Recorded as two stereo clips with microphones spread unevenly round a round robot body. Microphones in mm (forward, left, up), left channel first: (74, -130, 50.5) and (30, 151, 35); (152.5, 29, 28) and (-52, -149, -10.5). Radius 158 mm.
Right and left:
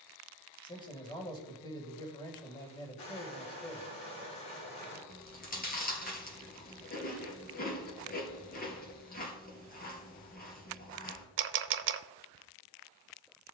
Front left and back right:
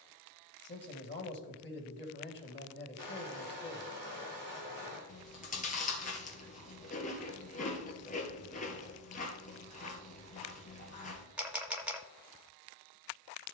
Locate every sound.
0.6 s a man speaking: 10° right, 2 m
3.0 s crushing: 90° right, 5 m
5.1 s chewing: 20° right, 2.5 m
11.4 s a camera shutter: 140° left, 0.6 m